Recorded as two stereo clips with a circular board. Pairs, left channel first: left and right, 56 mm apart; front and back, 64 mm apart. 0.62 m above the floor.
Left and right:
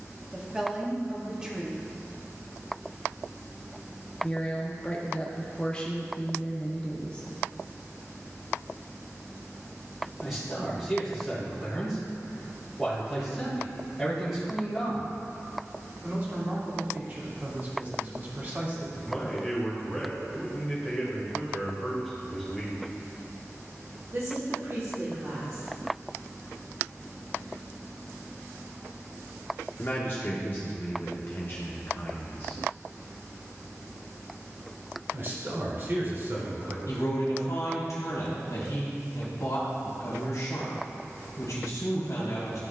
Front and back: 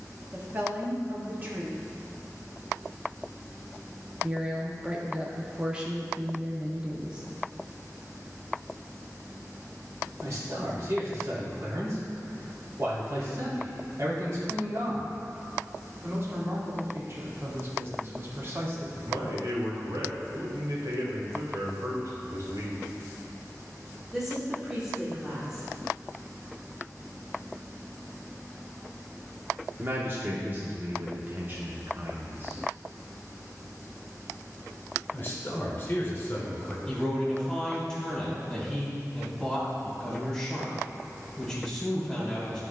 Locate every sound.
0.3 s a woman speaking: 150° right, 1.1 m
4.2 s a woman speaking: 130° left, 0.6 m
10.2 s a man speaking: straight behind, 1.9 m
16.0 s a man speaking: 140° right, 1.5 m
19.0 s a man speaking: straight behind, 2.5 m
24.1 s a woman speaking: 95° right, 1.8 m
29.8 s a man speaking: 130° left, 0.9 m
35.1 s a man speaking: 50° right, 2 m
36.9 s a man speaking: 80° left, 1.7 m